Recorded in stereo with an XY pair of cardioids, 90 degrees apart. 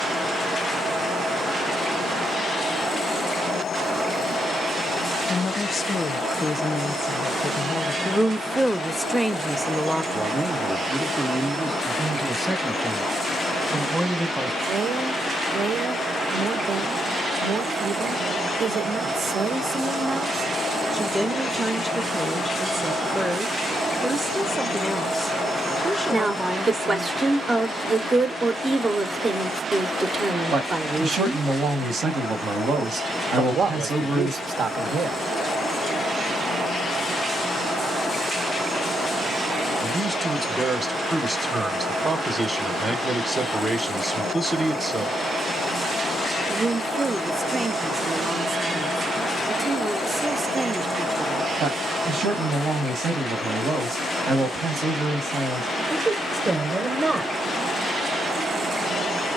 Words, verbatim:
Another stone goes on the inside with the hall. The room filled with strangeness in the locker room. The beautiful windows leading to the second floor. Avoided by prayer, prayer, more death, more evil. Is it not so, Singing Mouse? She then returned to the cage and said, Bird, there is still something else. Now, the question of the good or evil of things is determined but by reason. To shorten the long recital of my woes, I will pass over his stopping here. Used to its barest crudest terms, the proposition of magnetic separation is simplicity itself. The room filled with strangeness in the long silence. The two were so strange to each other. But to shorten the long recital of my woes, I will pass over in silence. I should stand on a mat.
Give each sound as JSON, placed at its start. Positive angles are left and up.
{"t": 5.3, "sound": "a woman speaking", "azimuth_deg": 45, "distance_m": 0.6}
{"t": 8.1, "sound": "a woman speaking", "azimuth_deg": -5, "distance_m": 0.7}
{"t": 10.1, "sound": "a man speaking", "azimuth_deg": -25, "distance_m": 0.7}
{"t": 11.9, "sound": "a man speaking", "azimuth_deg": -10, "distance_m": 1.2}
{"t": 14.6, "sound": "a woman speaking", "azimuth_deg": -65, "distance_m": 1.0}
{"t": 20.9, "sound": "a woman speaking", "azimuth_deg": -15, "distance_m": 0.8}
{"t": 26.1, "sound": "a woman speaking", "azimuth_deg": -40, "distance_m": 0.9}
{"t": 30.5, "sound": "a man speaking", "azimuth_deg": -65, "distance_m": 1.2}
{"t": 33.4, "sound": "a man speaking", "azimuth_deg": -70, "distance_m": 1.0}
{"t": 39.8, "sound": "a man speaking", "azimuth_deg": -35, "distance_m": 1.1}
{"t": 46.5, "sound": "a woman speaking", "azimuth_deg": -20, "distance_m": 0.7}
{"t": 51.6, "sound": "a man speaking", "azimuth_deg": -70, "distance_m": 1.2}
{"t": 55.8, "sound": "a woman speaking", "azimuth_deg": -30, "distance_m": 1.0}